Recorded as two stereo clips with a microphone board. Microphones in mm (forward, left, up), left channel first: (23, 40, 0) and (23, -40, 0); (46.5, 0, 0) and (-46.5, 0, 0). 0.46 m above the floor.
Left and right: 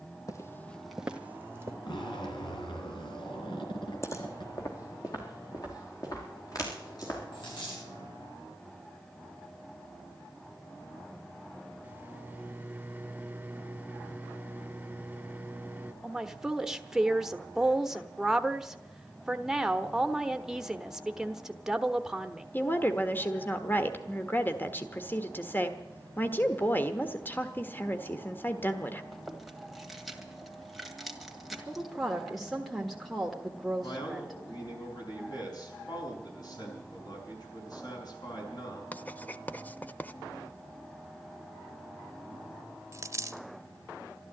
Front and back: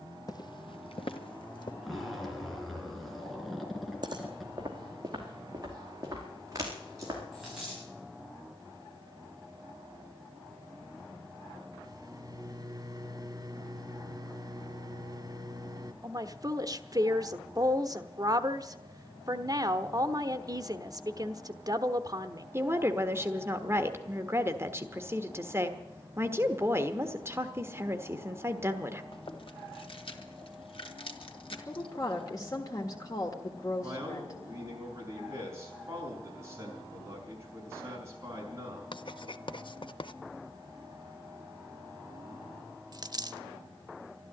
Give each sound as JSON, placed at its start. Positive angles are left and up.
{"t": 0.3, "sound": "footsteps", "azimuth_deg": 45, "distance_m": 1.2}
{"t": 1.8, "sound": "a zipper", "azimuth_deg": 90, "distance_m": 4.0}
{"t": 4.0, "sound": "footsteps", "azimuth_deg": 140, "distance_m": 1.7}
{"t": 7.3, "sound": "a dropped coin", "azimuth_deg": 100, "distance_m": 9.5}
{"t": 11.8, "sound": "a microwave", "azimuth_deg": -155, "distance_m": 1.2}
{"t": 16.0, "sound": "a woman speaking", "azimuth_deg": -170, "distance_m": 1.0}
{"t": 22.5, "sound": "a woman speaking", "azimuth_deg": 135, "distance_m": 1.3}
{"t": 29.1, "sound": "chewing", "azimuth_deg": 0, "distance_m": 1.9}
{"t": 31.5, "sound": "a woman speaking", "azimuth_deg": 0, "distance_m": 1.6}
{"t": 33.8, "sound": "a man speaking", "azimuth_deg": 120, "distance_m": 5.5}
{"t": 38.9, "sound": "writing", "azimuth_deg": 20, "distance_m": 0.6}
{"t": 42.9, "sound": "a dropped coin", "azimuth_deg": -140, "distance_m": 0.7}